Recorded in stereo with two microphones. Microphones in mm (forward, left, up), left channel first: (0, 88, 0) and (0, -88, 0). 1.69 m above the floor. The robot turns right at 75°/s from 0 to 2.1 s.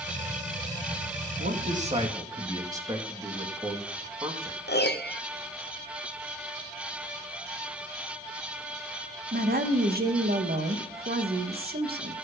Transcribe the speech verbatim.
What disciple can be expected to report perfect? Madame Eugene Lalonde, Croisy Simpson.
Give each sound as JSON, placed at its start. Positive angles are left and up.
{"t": 1.4, "sound": "a man speaking", "azimuth_deg": -75, "distance_m": 2.5}
{"t": 4.7, "sound": "a piano", "side_deg": 70, "distance_m": 1.1}
{"t": 9.3, "sound": "a woman speaking", "side_deg": -60, "distance_m": 1.6}